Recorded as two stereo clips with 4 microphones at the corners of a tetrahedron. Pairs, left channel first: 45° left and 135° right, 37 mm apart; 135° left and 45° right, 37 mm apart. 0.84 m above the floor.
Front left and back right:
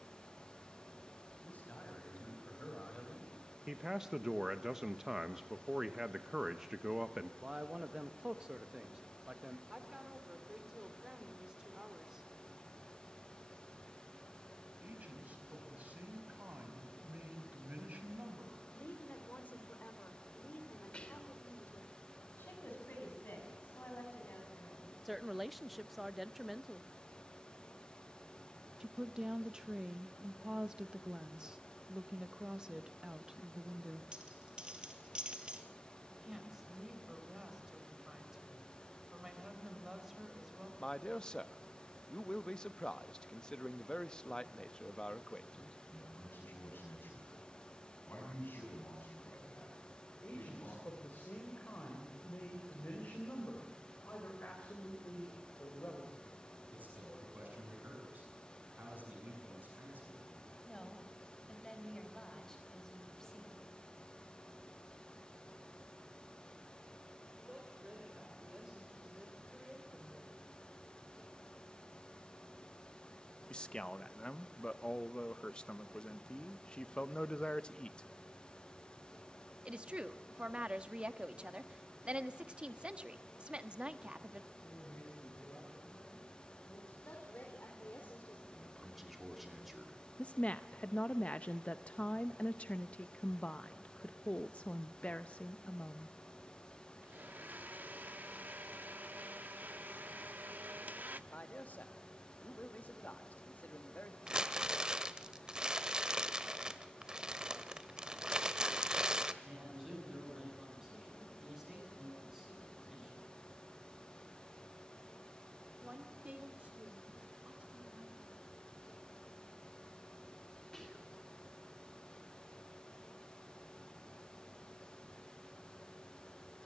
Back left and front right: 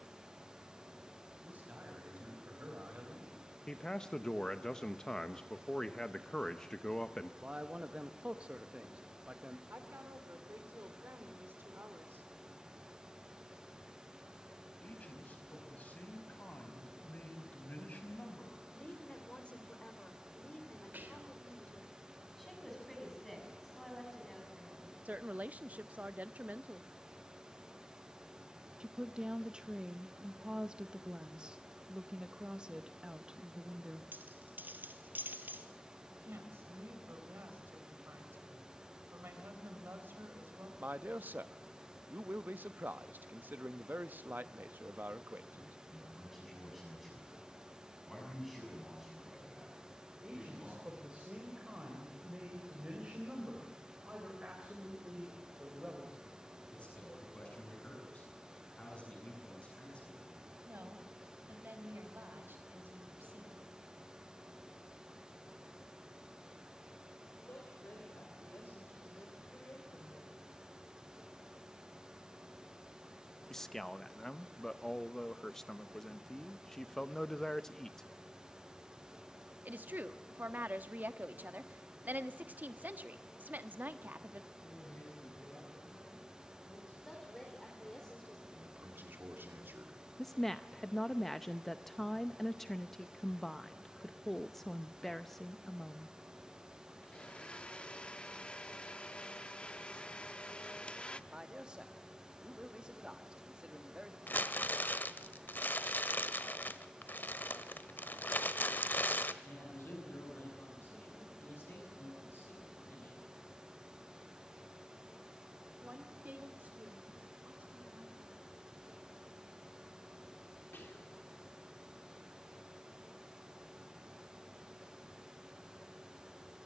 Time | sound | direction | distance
1.4 | a man speaking | 5° left | 5 m
3.7 | a man speaking | straight behind | 0.9 m
7.4 | a man speaking | 90° right | 1.2 m
9.7 | a woman speaking | 65° right | 2.5 m
14.8 | a man speaking | straight behind | 4.5 m
18.7 | a woman speaking | 75° left | 3 m
20.9 | whispering | 10° right | 3 m
22.4 | a woman speaking | 45° left | 6.5 m
25.1 | a woman speaking | 50° right | 0.5 m
28.8 | a woman speaking | 90° right | 1.0 m
34.1 | a dropped coin | 70° right | 1.8 m
36.1 | a woman speaking | 55° right | 4 m
40.8 | a man speaking | 20° right | 0.7 m
45.9 | a man speaking | 40° left | 6.5 m
50.2 | a man speaking | 15° left | 4.5 m
56.7 | a man speaking | 170° right | 7 m
60.6 | a woman speaking | 30° right | 4.5 m
67.5 | a woman speaking | 160° left | 4.5 m
73.5 | a man speaking | 70° left | 0.7 m
79.7 | a woman speaking | 80° right | 1.2 m
84.5 | a man speaking | 85° left | 8 m
87.0 | a woman speaking | 60° left | 3.5 m
88.5 | a man speaking | 50° right | 2.5 m
90.2 | a woman speaking | 55° left | 0.6 m
97.0 | a blender | 165° right | 0.8 m
101.3 | a man speaking | 15° left | 1.7 m
104.3 | crumpling | 160° left | 1.1 m
109.4 | a man speaking | 150° left | 9 m
115.8 | a woman speaking | 85° right | 1.8 m
120.7 | whispering | 125° left | 2.5 m